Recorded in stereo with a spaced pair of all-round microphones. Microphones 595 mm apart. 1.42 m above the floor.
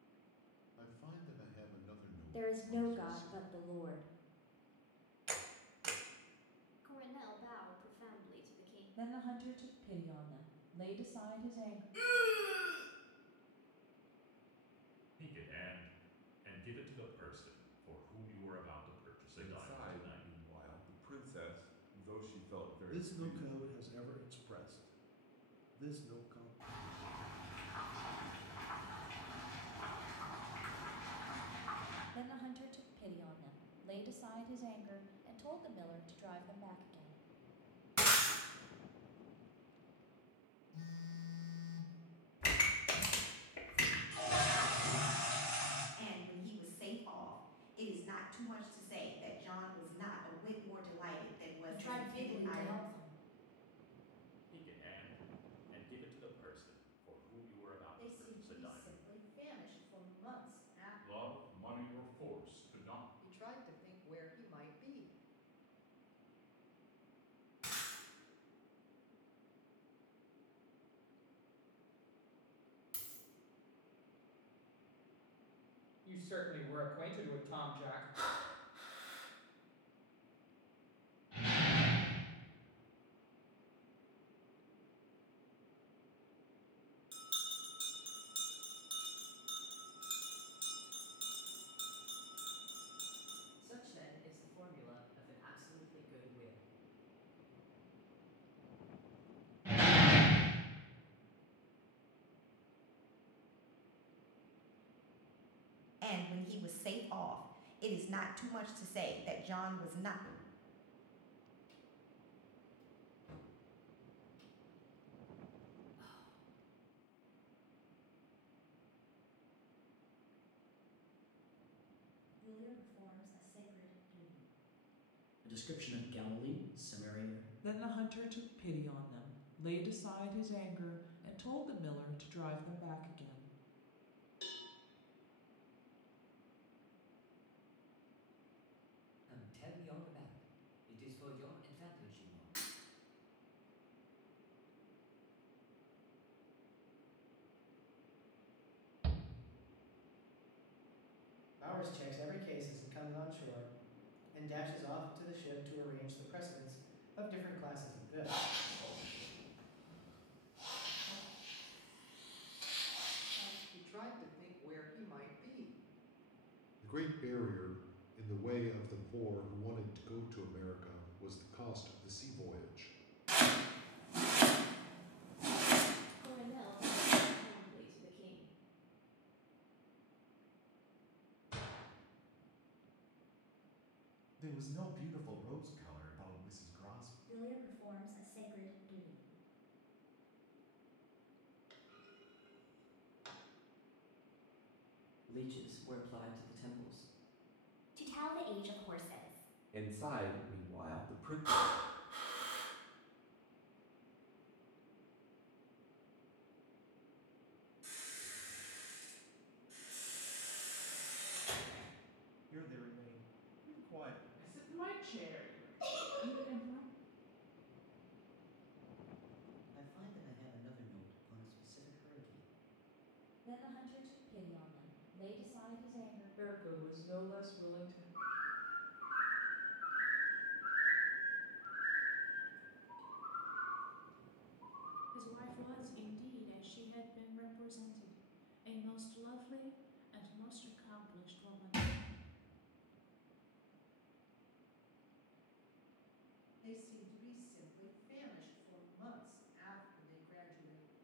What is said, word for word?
I find that I have another note. There is no God but the Lord. Coronel bowed profoundly to the king. Then the hunter took pity on them, laid aside his anger. Take it and, and give it to the person for whom you are about to purchase a diamond tonight. Meanwhile, the princess, though she felt very This no code has ever expressed. This no code. Then the hunter took pity on them, laid aside his anger, and told the miller to drive them back again. And when he was safe off, it is not too much to say that John was not a whit more delighted than was tried giggling to help them. Take it and, and give it to the person for whom you were about to purchase a diamond. They simply vanished for months after. Love, money, or force could not. He tried to think where he might be. You certainly were acquainted with Tom Jack. Such then is the formula of an absolutely good will. And when he was safe off, it is not too much to say that John was not. The leader performs a sacred duty. A description of Galilee, Samaria. Then the hunter took pity on them, laid aside his anger, and told the miller to drive them back again. Tell me all about it. It is for your advantage, you know. Bowers checks every case as it comes on shore and dashes off to the ship to arrange the precedence of different classes of goods. He tried to think where he might be. The Great Barrier in the way of the poor who wanted to go to America was the cost of the sea voyage. Coronel bowed profoundly to the king. There was no beautiful rose color about Missus Grosvenor. The leader performs a sacred duty. Leeches were applied to the temples. To tell the age of horses. Inside, meanwhile, the prince. Here they remain. Be quiet. I sit in my chair. I find that I have another note on a specific hurricane. Then the hunter took pity on them, laid aside his anger. Erica was no less willing to. His wife was, indeed, as she had been represented, a most lovely and most accomplished woman. They seem to be simply famished for months after they graduated.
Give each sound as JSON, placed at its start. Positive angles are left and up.
{"t": 0.8, "sound": "a man speaking", "side_deg": 75, "distance_m": 0.8}
{"t": 2.3, "sound": "a woman speaking", "side_deg": 10, "distance_m": 0.6}
{"t": 5.3, "sound": "a camera shutter", "side_deg": -55, "distance_m": 0.5}
{"t": 6.8, "sound": "a woman speaking", "side_deg": 25, "distance_m": 0.7}
{"t": 9.0, "sound": "a woman speaking", "side_deg": -45, "distance_m": 0.5}
{"t": 11.9, "sound": "a scream", "side_deg": 35, "distance_m": 1.9}
{"t": 15.2, "sound": "a man speaking", "side_deg": -20, "distance_m": 1.0}
{"t": 19.4, "sound": "a man speaking", "side_deg": -20, "distance_m": 0.6}
{"t": 22.9, "sound": "a man speaking", "side_deg": -30, "distance_m": 0.6}
{"t": 26.6, "sound": "boiling", "side_deg": 5, "distance_m": 1.3}
{"t": 32.1, "sound": "a woman speaking", "side_deg": -55, "distance_m": 0.5}
{"t": 38.0, "sound": "breaking glass", "side_deg": -25, "distance_m": 1.0}
{"t": 40.7, "sound": "a phone buzzing", "side_deg": 55, "distance_m": 0.6}
{"t": 42.4, "sound": "a pop", "side_deg": 45, "distance_m": 0.6}
{"t": 44.1, "sound": "a toilet flushing", "side_deg": 30, "distance_m": 0.9}
{"t": 46.0, "sound": "a woman speaking", "side_deg": 40, "distance_m": 1.8}
{"t": 51.7, "sound": "a woman speaking", "side_deg": 35, "distance_m": 1.1}
{"t": 54.5, "sound": "a man speaking", "side_deg": 10, "distance_m": 0.8}
{"t": 58.0, "sound": "a woman speaking", "side_deg": 65, "distance_m": 1.2}
{"t": 61.0, "sound": "a man speaking", "side_deg": 75, "distance_m": 1.3}
{"t": 63.2, "sound": "a woman speaking", "side_deg": 85, "distance_m": 0.8}
{"t": 67.6, "sound": "breaking glass", "side_deg": 45, "distance_m": 2.0}
{"t": 72.9, "sound": "a dropped coin", "side_deg": -10, "distance_m": 0.8}
{"t": 76.0, "sound": "a woman speaking", "side_deg": 15, "distance_m": 1.2}
{"t": 78.1, "sound": "breathing", "side_deg": 0, "distance_m": 1.1}
{"t": 81.3, "sound": "a door slam", "side_deg": 45, "distance_m": 1.8}
{"t": 87.1, "sound": "a bell", "side_deg": -10, "distance_m": 0.5}
{"t": 93.6, "sound": "a man speaking", "side_deg": -30, "distance_m": 0.8}
{"t": 99.7, "sound": "a door slam", "side_deg": -5, "distance_m": 0.8}
{"t": 106.0, "sound": "a woman speaking", "side_deg": -55, "distance_m": 0.6}
{"t": 110.2, "sound": "a cupboard door", "side_deg": -20, "distance_m": 2.0}
{"t": 116.0, "sound": "whispering", "side_deg": 40, "distance_m": 1.4}
{"t": 122.4, "sound": "a woman speaking", "side_deg": -10, "distance_m": 1.6}
{"t": 125.4, "sound": "a man speaking", "side_deg": 25, "distance_m": 0.8}
{"t": 127.6, "sound": "a woman speaking", "side_deg": 30, "distance_m": 0.5}
{"t": 134.4, "sound": "a cowbell", "side_deg": 70, "distance_m": 0.9}
{"t": 139.3, "sound": "a man speaking", "side_deg": 0, "distance_m": 1.3}
{"t": 142.6, "sound": "breaking glass", "side_deg": 5, "distance_m": 1.8}
{"t": 149.0, "sound": "a shout", "side_deg": -70, "distance_m": 0.5}
{"t": 151.6, "sound": "a man speaking", "side_deg": 50, "distance_m": 1.1}
{"t": 158.2, "sound": "breathing", "side_deg": 45, "distance_m": 1.2}
{"t": 163.7, "sound": "a woman speaking", "side_deg": -5, "distance_m": 1.3}
{"t": 166.8, "sound": "a man speaking", "side_deg": 15, "distance_m": 0.6}
{"t": 173.3, "sound": "chopping", "side_deg": -45, "distance_m": 0.5}
{"t": 176.2, "sound": "a woman speaking", "side_deg": -10, "distance_m": 1.4}
{"t": 181.5, "sound": "a gunshot", "side_deg": 55, "distance_m": 1.4}
{"t": 184.4, "sound": "a man speaking", "side_deg": -5, "distance_m": 1.1}
{"t": 187.3, "sound": "a woman speaking", "side_deg": 25, "distance_m": 1.0}
{"t": 191.7, "sound": "a clunk", "side_deg": -30, "distance_m": 0.7}
{"t": 195.3, "sound": "a man speaking", "side_deg": 45, "distance_m": 0.7}
{"t": 198.0, "sound": "a woman speaking", "side_deg": 50, "distance_m": 0.9}
{"t": 199.7, "sound": "a man speaking", "side_deg": -10, "distance_m": 1.6}
{"t": 201.4, "sound": "breathing", "side_deg": -40, "distance_m": 0.5}
{"t": 207.8, "sound": "a squeak", "side_deg": -10, "distance_m": 1.0}
{"t": 212.5, "sound": "a man speaking", "side_deg": -55, "distance_m": 0.6}
{"t": 214.4, "sound": "a woman speaking", "side_deg": -10, "distance_m": 1.4}
{"t": 215.8, "sound": "a giggle", "side_deg": 30, "distance_m": 1.1}
{"t": 219.7, "sound": "a man speaking", "side_deg": 60, "distance_m": 1.7}
{"t": 223.4, "sound": "a woman speaking", "side_deg": -10, "distance_m": 1.4}
{"t": 226.4, "sound": "a woman speaking", "side_deg": 60, "distance_m": 0.9}
{"t": 228.2, "sound": "a bird", "side_deg": 15, "distance_m": 1.1}
{"t": 235.1, "sound": "a woman speaking", "side_deg": 20, "distance_m": 0.7}
{"t": 241.7, "sound": "a thud", "side_deg": 10, "distance_m": 1.4}
{"t": 246.6, "sound": "a woman speaking", "side_deg": 35, "distance_m": 1.6}